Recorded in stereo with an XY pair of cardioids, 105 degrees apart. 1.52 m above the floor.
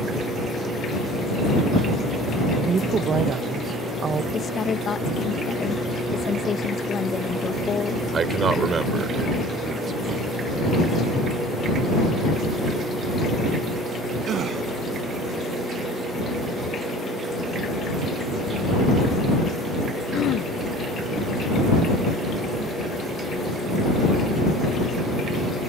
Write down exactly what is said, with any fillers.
Beautiful blood others. All the scattered thoughts came together. The sensations blended into a whole. I cannot remember.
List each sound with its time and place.
2.5 s a woman speaking: 45° right
4.3 s a woman speaking: 50° left
8.1 s a man speaking: 45° right
14.3 s a gasp: 55° right
20.1 s throat clearing: 60° left